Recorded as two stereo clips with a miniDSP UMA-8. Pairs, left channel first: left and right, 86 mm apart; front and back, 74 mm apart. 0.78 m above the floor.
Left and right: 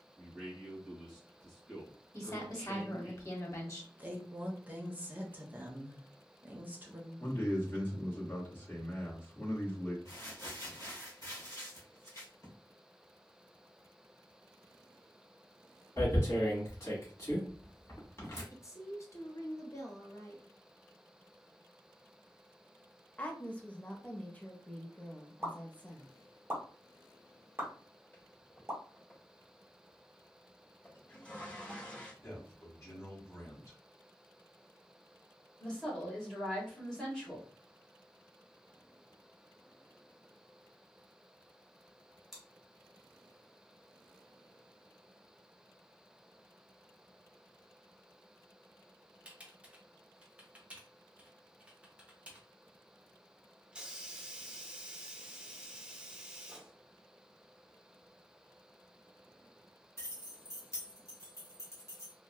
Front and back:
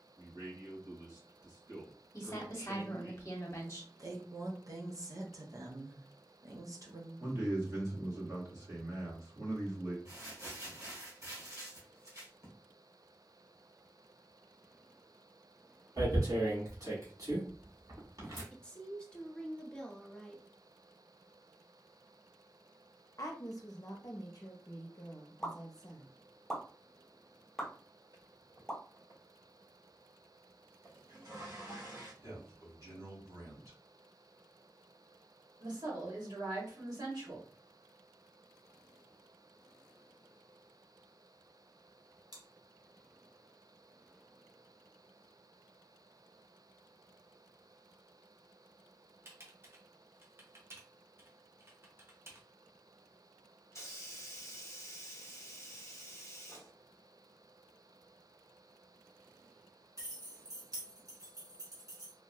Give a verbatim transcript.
We radioed the, the spill. He sat beside her on the piano bench. They want things said to them. Things to remember. One day as Vincent was about to say mass, one of these late... Puppeteering, take two. It seems to ring the bell, all right. Agnes was not by nature a greedy girl, as I've said. Death of General Grant. The subtle is derived from the sensual.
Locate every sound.
0.2 s a man speaking: straight behind, 1.9 m
2.1 s a woman speaking: 45° left, 1.3 m
4.0 s a woman speaking: 155° right, 0.8 m
7.2 s a man speaking: 150° left, 1.7 m
10.1 s crumpling: 145° left, 1.9 m
16.0 s tearing paper: 150° left, 1.9 m
18.5 s a woman speaking: 70° left, 0.9 m
23.2 s a woman speaking: 20° left, 0.8 m
25.4 s a pop: 75° right, 1.1 m
28.1 s a toilet flushing: 165° left, 1.9 m
32.2 s a man speaking: 140° left, 2 m
35.6 s a woman speaking: 170° left, 1.6 m
42.3 s chewing: 175° right, 1.5 m
49.2 s typing on a keyboard: 155° right, 0.9 m
53.7 s a hiss: 15° right, 0.7 m
60.0 s keys jangling: 145° left, 1.4 m